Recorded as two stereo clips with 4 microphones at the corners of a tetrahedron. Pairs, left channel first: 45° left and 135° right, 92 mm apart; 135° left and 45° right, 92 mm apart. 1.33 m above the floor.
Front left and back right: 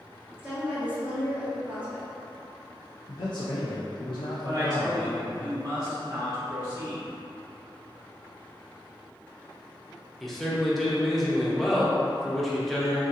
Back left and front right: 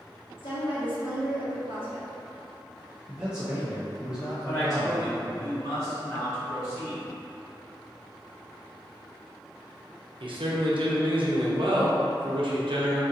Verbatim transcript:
It's done by this folder of your password. In Pennsylvania, it was not. But I told you, you must not proceed. He certainly did amazingly well for what you judge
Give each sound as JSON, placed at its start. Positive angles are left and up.
{"t": 0.4, "sound": "a woman speaking", "azimuth_deg": 150, "distance_m": 1.4}
{"t": 3.1, "sound": "a man speaking", "azimuth_deg": 30, "distance_m": 0.5}
{"t": 4.4, "sound": "a woman speaking", "azimuth_deg": 180, "distance_m": 1.8}
{"t": 10.2, "sound": "a man speaking", "azimuth_deg": -45, "distance_m": 0.7}